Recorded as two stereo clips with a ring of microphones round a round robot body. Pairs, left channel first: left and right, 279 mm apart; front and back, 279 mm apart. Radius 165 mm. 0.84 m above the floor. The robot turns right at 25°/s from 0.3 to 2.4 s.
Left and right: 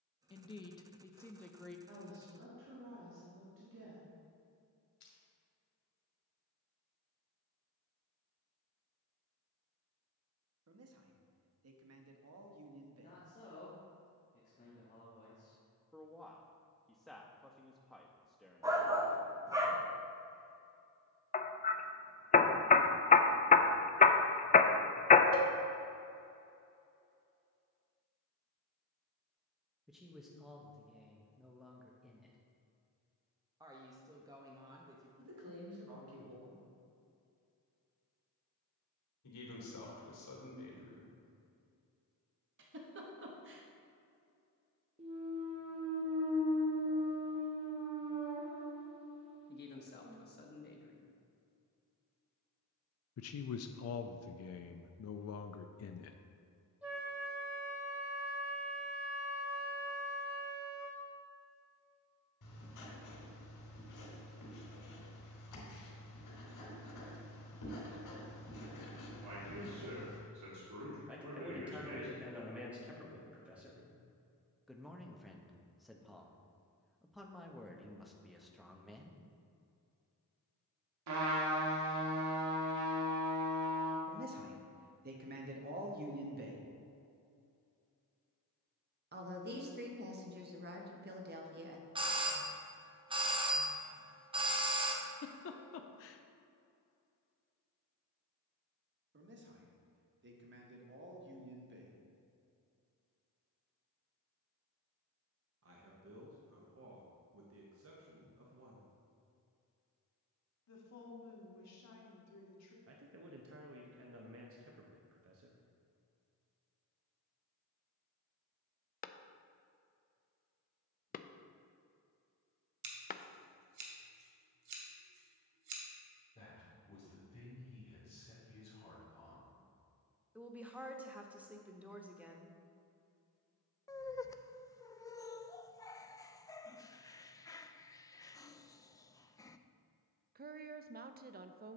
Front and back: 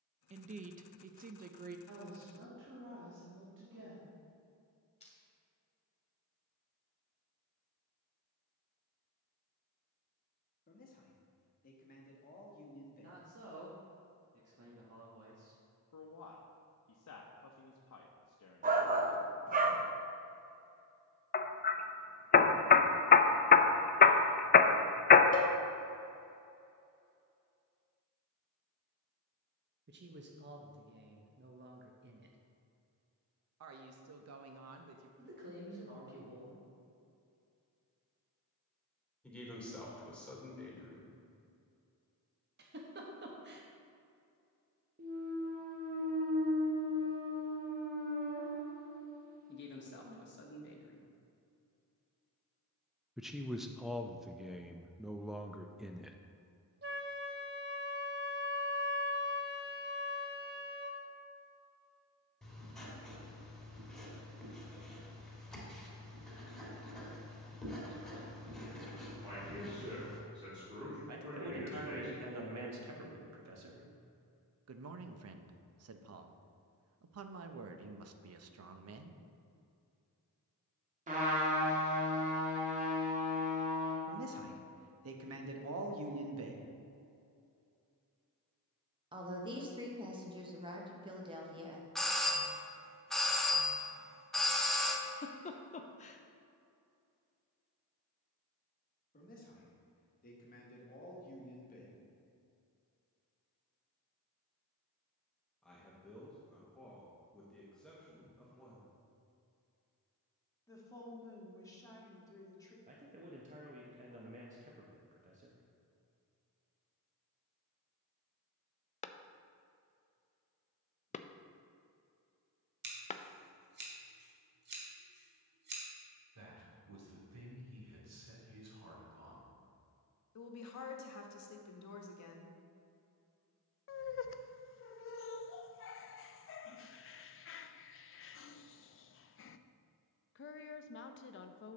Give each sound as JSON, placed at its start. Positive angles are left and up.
{"t": 0.3, "sound": "a woman speaking", "azimuth_deg": 140, "distance_m": 0.6}
{"t": 1.9, "sound": "a woman speaking", "azimuth_deg": -145, "distance_m": 1.6}
{"t": 5.0, "sound": "crushing", "azimuth_deg": 65, "distance_m": 1.9}
{"t": 10.7, "sound": "a man speaking", "azimuth_deg": -60, "distance_m": 1.1}
{"t": 13.0, "sound": "a man speaking", "azimuth_deg": 155, "distance_m": 1.2}
{"t": 15.9, "sound": "a man speaking", "azimuth_deg": 0, "distance_m": 0.8}
{"t": 18.6, "sound": "a shout", "azimuth_deg": -160, "distance_m": 0.9}
{"t": 21.3, "sound": "hammering", "azimuth_deg": 40, "distance_m": 0.6}
{"t": 25.3, "sound": "a cowbell", "azimuth_deg": 50, "distance_m": 1.2}
{"t": 29.9, "sound": "a man speaking", "azimuth_deg": 180, "distance_m": 0.8}
{"t": 33.6, "sound": "a woman speaking", "azimuth_deg": -165, "distance_m": 0.7}
{"t": 35.2, "sound": "a man speaking", "azimuth_deg": -125, "distance_m": 2.5}
{"t": 39.2, "sound": "a man speaking", "azimuth_deg": 85, "distance_m": 3.0}
{"t": 42.6, "sound": "a giggle", "azimuth_deg": -130, "distance_m": 0.9}
{"t": 45.0, "sound": "a clunk", "azimuth_deg": -145, "distance_m": 1.2}
{"t": 49.5, "sound": "a man speaking", "azimuth_deg": 40, "distance_m": 1.0}
{"t": 53.2, "sound": "a man speaking", "azimuth_deg": 90, "distance_m": 0.5}
{"t": 56.8, "sound": "a flute", "azimuth_deg": -175, "distance_m": 0.6}
{"t": 62.4, "sound": "writing", "azimuth_deg": 90, "distance_m": 3.0}
{"t": 69.2, "sound": "a man speaking", "azimuth_deg": -105, "distance_m": 1.8}
{"t": 71.1, "sound": "a man speaking", "azimuth_deg": -175, "distance_m": 1.5}
{"t": 74.7, "sound": "a man speaking", "azimuth_deg": 180, "distance_m": 0.7}
{"t": 81.1, "sound": "a trumpet", "azimuth_deg": -115, "distance_m": 1.4}
{"t": 84.1, "sound": "a man speaking", "azimuth_deg": -145, "distance_m": 0.9}
{"t": 89.1, "sound": "a woman speaking", "azimuth_deg": -115, "distance_m": 1.2}
{"t": 92.0, "sound": "a doorbell", "azimuth_deg": -85, "distance_m": 0.9}
{"t": 95.0, "sound": "a giggle", "azimuth_deg": 60, "distance_m": 0.5}
{"t": 99.1, "sound": "a man speaking", "azimuth_deg": -55, "distance_m": 1.4}
{"t": 105.6, "sound": "a man speaking", "azimuth_deg": -85, "distance_m": 1.1}
{"t": 110.7, "sound": "a woman speaking", "azimuth_deg": 75, "distance_m": 1.9}
{"t": 112.9, "sound": "a man speaking", "azimuth_deg": -120, "distance_m": 0.7}
{"t": 119.0, "sound": "a clap", "azimuth_deg": 50, "distance_m": 0.5}
{"t": 122.8, "sound": "scissors", "azimuth_deg": -125, "distance_m": 1.3}
{"t": 126.3, "sound": "a man speaking", "azimuth_deg": 160, "distance_m": 2.5}
{"t": 130.3, "sound": "a woman speaking", "azimuth_deg": -5, "distance_m": 1.0}
{"t": 133.9, "sound": "laughter", "azimuth_deg": 15, "distance_m": 0.5}
{"t": 140.3, "sound": "a woman speaking", "azimuth_deg": -40, "distance_m": 0.5}